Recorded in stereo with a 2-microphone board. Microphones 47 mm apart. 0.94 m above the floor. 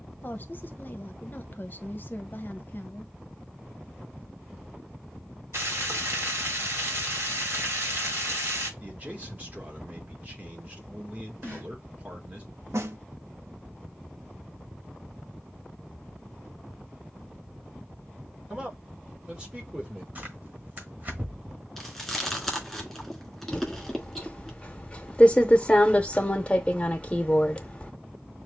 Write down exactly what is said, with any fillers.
Oh, this is played like not closely, so behind the camera. The adjacent strata may be changed only in color, hardness, Come up and speak with me. This is the sound of someone typing on a keyboard.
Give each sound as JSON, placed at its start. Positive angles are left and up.
{"t": 0.2, "sound": "a woman speaking", "side_deg": 45, "distance_m": 0.7}
{"t": 5.5, "sound": "frying", "side_deg": -65, "distance_m": 1.7}
{"t": 8.8, "sound": "a man speaking", "side_deg": -30, "distance_m": 1.8}
{"t": 11.4, "sound": "a snare drum", "side_deg": -45, "distance_m": 3.0}
{"t": 12.7, "sound": "a snare drum", "side_deg": -70, "distance_m": 0.8}
{"t": 18.5, "sound": "a man speaking", "side_deg": -20, "distance_m": 1.4}
{"t": 20.1, "sound": "tearing paper", "side_deg": -35, "distance_m": 1.3}
{"t": 21.8, "sound": "chewing", "side_deg": 0, "distance_m": 1.7}
{"t": 23.5, "sound": "typing on a keyboard", "side_deg": 25, "distance_m": 0.6}